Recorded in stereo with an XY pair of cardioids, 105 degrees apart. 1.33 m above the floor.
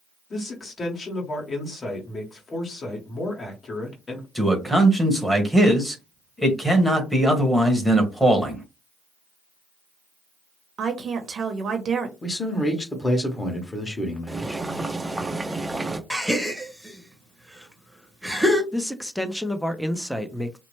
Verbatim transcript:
This extension of our insight makes foresight more accurate, and to a conscience like his, it cannot be otherwise than appalling. I can't tell you, I daren't. We soon reached the place appointed for the shooting match. This extension of our insight makes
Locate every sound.
0.3 s a man speaking: 40° left, 1.4 m
4.3 s a man speaking: 5° left, 1.2 m
10.8 s a woman speaking: 50° right, 0.9 m
12.2 s a man speaking: 20° left, 1.3 m
14.3 s boiling: 15° right, 0.6 m
16.1 s a gasp: straight ahead, 1.1 m
18.7 s a man speaking: straight ahead, 0.6 m